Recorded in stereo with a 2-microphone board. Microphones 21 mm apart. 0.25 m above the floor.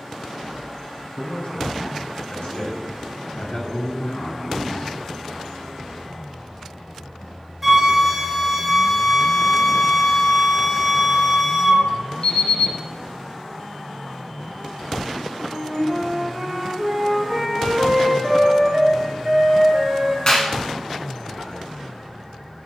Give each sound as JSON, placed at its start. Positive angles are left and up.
{"t": 1.2, "sound": "a man speaking", "side_deg": 55, "distance_m": 1.8}
{"t": 7.6, "sound": "a flute", "side_deg": -15, "distance_m": 1.2}
{"t": 12.2, "sound": "an alarm clock", "side_deg": 60, "distance_m": 1.7}
{"t": 15.4, "sound": "a flute", "side_deg": -15, "distance_m": 2.0}
{"t": 20.3, "sound": "a clap", "side_deg": 40, "distance_m": 1.9}